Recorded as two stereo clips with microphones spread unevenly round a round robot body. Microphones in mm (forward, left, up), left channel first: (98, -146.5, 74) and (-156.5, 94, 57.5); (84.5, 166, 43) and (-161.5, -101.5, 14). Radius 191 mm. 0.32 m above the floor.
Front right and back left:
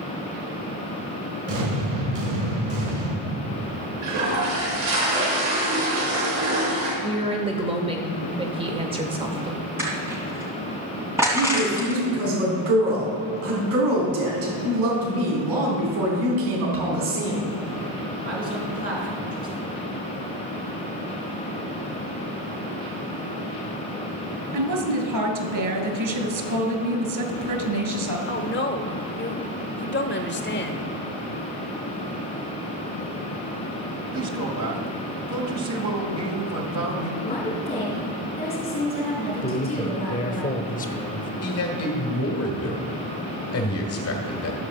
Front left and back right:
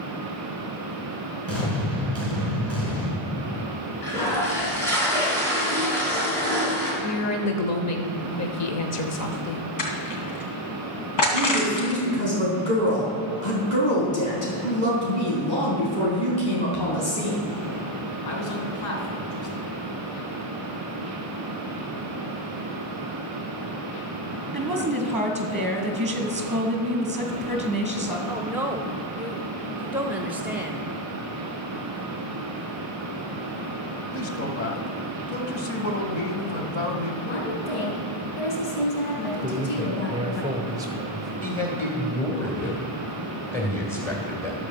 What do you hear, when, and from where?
1.5 s an explosion: 135° left, 4.5 m
4.0 s a toilet flushing: 130° left, 4.5 m
7.0 s a woman speaking: 70° left, 1.1 m
9.8 s crushing: 55° left, 2.5 m
11.3 s a woman speaking: 120° left, 4 m
18.2 s a man speaking: 70° left, 3.5 m
24.5 s a woman speaking: 160° left, 2.5 m
28.3 s a woman speaking: 60° right, 1.1 m
34.1 s a man speaking: 100° left, 1.9 m
37.2 s a woman speaking: 30° left, 3 m
39.4 s a man speaking: 80° right, 1.1 m
41.4 s a man speaking: 40° right, 1.9 m